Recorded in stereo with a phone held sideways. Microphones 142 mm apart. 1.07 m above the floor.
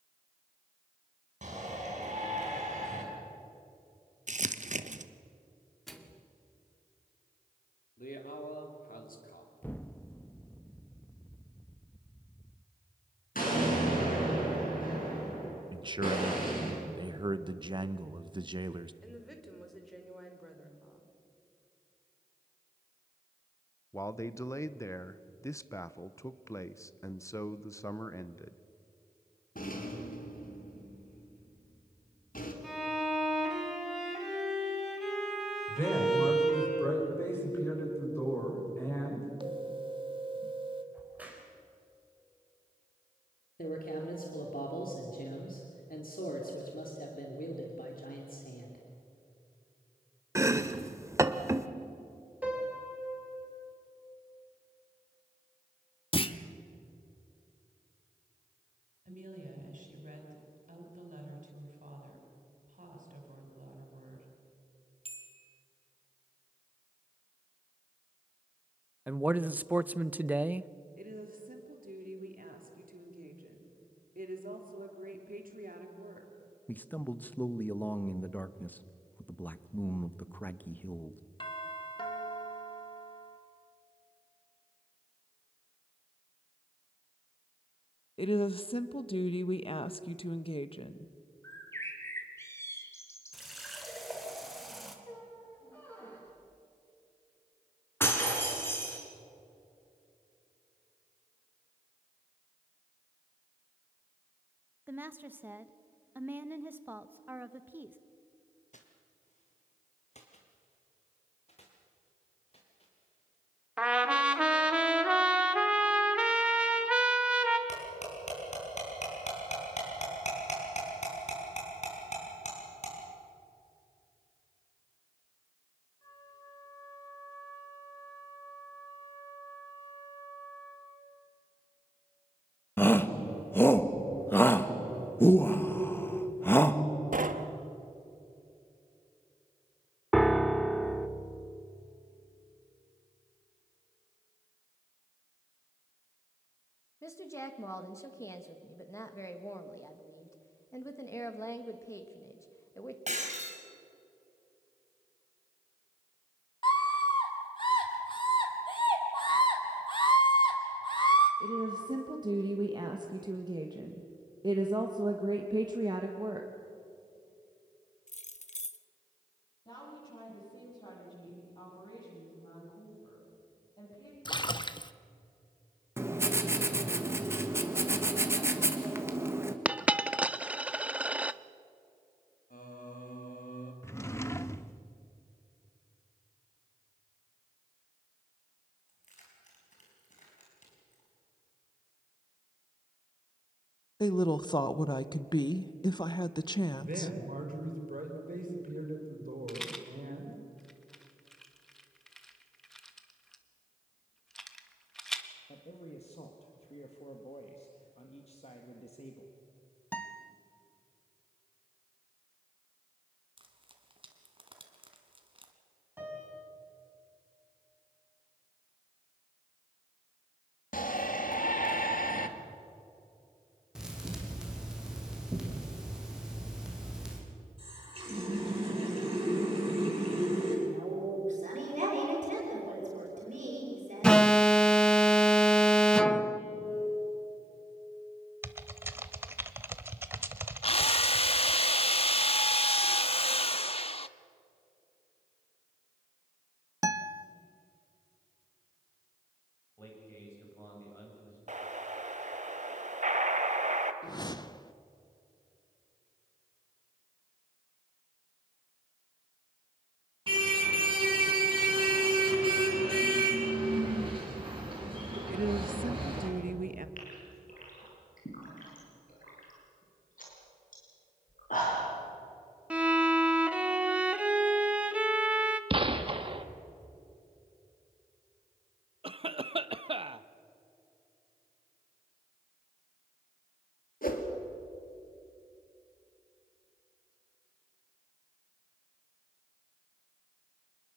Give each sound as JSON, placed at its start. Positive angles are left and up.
{"t": 1.4, "sound": "a shout", "side_deg": -55, "distance_m": 6.0}
{"t": 4.3, "sound": "crumpling", "side_deg": -55, "distance_m": 0.9}
{"t": 5.9, "sound": "a microwave", "side_deg": 0, "distance_m": 1.9}
{"t": 8.0, "sound": "a man speaking", "side_deg": 75, "distance_m": 3.0}
{"t": 9.6, "sound": "an explosion", "side_deg": 10, "distance_m": 0.6}
{"t": 13.3, "sound": "an explosion", "side_deg": 75, "distance_m": 8.5}
{"t": 15.7, "sound": "a man speaking", "side_deg": -30, "distance_m": 0.9}
{"t": 19.0, "sound": "a woman speaking", "side_deg": 0, "distance_m": 3.5}
{"t": 23.9, "sound": "a man speaking", "side_deg": 20, "distance_m": 0.7}
{"t": 29.6, "sound": "a rattle", "side_deg": 75, "distance_m": 2.5}
{"t": 32.6, "sound": "a violin", "side_deg": 0, "distance_m": 3.5}
{"t": 35.7, "sound": "a man speaking", "side_deg": 15, "distance_m": 6.0}
{"t": 39.4, "sound": "a phone ringing", "side_deg": -35, "distance_m": 1.6}
{"t": 40.9, "sound": "a crack", "side_deg": -10, "distance_m": 4.0}
{"t": 43.6, "sound": "a man speaking", "side_deg": 80, "distance_m": 2.5}
{"t": 50.4, "sound": "chopping", "side_deg": -20, "distance_m": 0.9}
{"t": 52.4, "sound": "a piano", "side_deg": -10, "distance_m": 3.0}
{"t": 56.1, "sound": "a clunk", "side_deg": 40, "distance_m": 0.9}
{"t": 59.0, "sound": "a woman speaking", "side_deg": -65, "distance_m": 5.5}
{"t": 65.0, "sound": "a bell", "side_deg": -45, "distance_m": 2.5}
{"t": 69.1, "sound": "a man speaking", "side_deg": -10, "distance_m": 0.5}
{"t": 71.0, "sound": "a woman speaking", "side_deg": -75, "distance_m": 3.0}
{"t": 76.7, "sound": "a man speaking", "side_deg": 10, "distance_m": 0.8}
{"t": 81.4, "sound": "a doorbell", "side_deg": 35, "distance_m": 2.0}
{"t": 88.2, "sound": "a woman speaking", "side_deg": 40, "distance_m": 0.8}
{"t": 91.4, "sound": "a bird", "side_deg": 20, "distance_m": 2.5}
{"t": 93.3, "sound": "a running tap", "side_deg": 0, "distance_m": 2.5}
{"t": 95.0, "sound": "a squeak", "side_deg": 15, "distance_m": 9.0}
{"t": 98.0, "sound": "breaking glass", "side_deg": 15, "distance_m": 4.0}
{"t": 104.9, "sound": "a woman speaking", "side_deg": -15, "distance_m": 1.0}
{"t": 108.7, "sound": "footsteps", "side_deg": 55, "distance_m": 2.0}
{"t": 113.8, "sound": "a trumpet", "side_deg": -10, "distance_m": 1.4}
{"t": 117.7, "sound": "cutlery clinking", "side_deg": 55, "distance_m": 6.0}
{"t": 126.0, "sound": "a flute", "side_deg": 20, "distance_m": 3.5}
{"t": 132.8, "sound": "a shout", "side_deg": 15, "distance_m": 1.2}
{"t": 137.1, "sound": "knocking", "side_deg": -70, "distance_m": 1.0}
{"t": 140.1, "sound": "a piano", "side_deg": 0, "distance_m": 1.0}
{"t": 147.0, "sound": "a woman speaking", "side_deg": 20, "distance_m": 1.6}
{"t": 153.1, "sound": "breaking glass", "side_deg": -55, "distance_m": 4.5}
{"t": 156.6, "sound": "a scream", "side_deg": 35, "distance_m": 2.5}
{"t": 161.4, "sound": "a woman speaking", "side_deg": -30, "distance_m": 1.4}
{"t": 168.1, "sound": "keys jangling", "side_deg": 55, "distance_m": 0.5}
{"t": 169.7, "sound": "a woman speaking", "side_deg": 35, "distance_m": 8.0}
{"t": 174.2, "sound": "a splash", "side_deg": 30, "distance_m": 0.7}
{"t": 176.0, "sound": "writing", "side_deg": -15, "distance_m": 1.4}
{"t": 179.7, "sound": "a dropped coin", "side_deg": -10, "distance_m": 0.5}
{"t": 182.5, "sound": "singing", "side_deg": 75, "distance_m": 2.0}
{"t": 183.8, "sound": "a drawer", "side_deg": 20, "distance_m": 0.7}
{"t": 188.9, "sound": "keys jangling", "side_deg": 60, "distance_m": 6.0}
{"t": 194.0, "sound": "a woman speaking", "side_deg": 30, "distance_m": 0.7}
{"t": 196.8, "sound": "a man speaking", "side_deg": -70, "distance_m": 3.5}
{"t": 199.5, "sound": "a rattle", "side_deg": 5, "distance_m": 1.6}
{"t": 205.5, "sound": "a man speaking", "side_deg": 45, "distance_m": 1.6}
{"t": 209.9, "sound": "a guitar", "side_deg": 10, "distance_m": 1.2}
{"t": 213.4, "sound": "frying", "side_deg": -35, "distance_m": 2.0}
{"t": 216.0, "sound": "a piano", "side_deg": -15, "distance_m": 5.5}
{"t": 220.7, "sound": "a shout", "side_deg": 70, "distance_m": 2.0}
{"t": 223.8, "sound": "a thud", "side_deg": -5, "distance_m": 4.5}
{"t": 227.6, "sound": "a running tap", "side_deg": -40, "distance_m": 9.0}
{"t": 230.7, "sound": "a woman speaking", "side_deg": -55, "distance_m": 5.5}
{"t": 234.0, "sound": "an alarm", "side_deg": 5, "distance_m": 0.6}
{"t": 238.4, "sound": "typing on a keyboard", "side_deg": -15, "distance_m": 0.8}
{"t": 240.6, "sound": "a drill", "side_deg": 40, "distance_m": 0.6}
{"t": 246.8, "sound": "a guitar", "side_deg": -20, "distance_m": 0.6}
{"t": 249.8, "sound": "a man speaking", "side_deg": 20, "distance_m": 7.5}
{"t": 251.5, "sound": "an explosion", "side_deg": -55, "distance_m": 1.3}
{"t": 254.0, "sound": "a whoosh", "side_deg": 30, "distance_m": 0.6}
{"t": 260.3, "sound": "a car horn", "side_deg": -35, "distance_m": 5.0}
{"t": 265.3, "sound": "a woman speaking", "side_deg": -70, "distance_m": 1.1}
{"t": 267.0, "sound": "a gasp", "side_deg": 65, "distance_m": 6.0}
{"t": 272.7, "sound": "a violin", "side_deg": -10, "distance_m": 0.8}
{"t": 275.7, "sound": "a gunshot", "side_deg": -40, "distance_m": 1.2}
{"t": 279.0, "sound": "a cough", "side_deg": -40, "distance_m": 0.7}
{"t": 284.0, "sound": "a whoosh", "side_deg": 80, "distance_m": 2.5}